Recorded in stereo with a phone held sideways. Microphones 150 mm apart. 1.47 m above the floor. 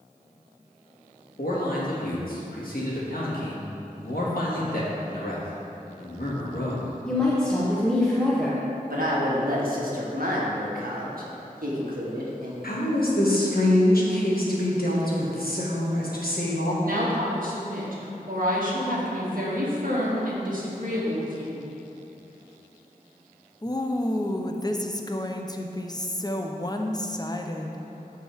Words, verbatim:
Four lines of buttes preceded a palanquin, more finely thick than the rest, and Murmur rode. You might stop with me forever. But I wouldn't let a sister of mine work out, he concluded. And how is this strange case to be dealt with so as to save all? Now I must submit, or I shall have to be very firm and disagreeable with you. Ooh, this is going to be so one-sided.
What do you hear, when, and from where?
1.4 s a man speaking: 75° left (ahead or behind), 2.0 m
7.0 s a woman speaking: 5° left (ahead or behind), 0.9 m
8.9 s a woman speaking: 70° right (ahead or behind), 1.6 m
12.6 s a woman speaking: 80° left, 1.6 m
16.8 s a woman speaking: 65° right (ahead or behind), 1.7 m
23.6 s a woman speaking: 25° left (ahead or behind), 0.6 m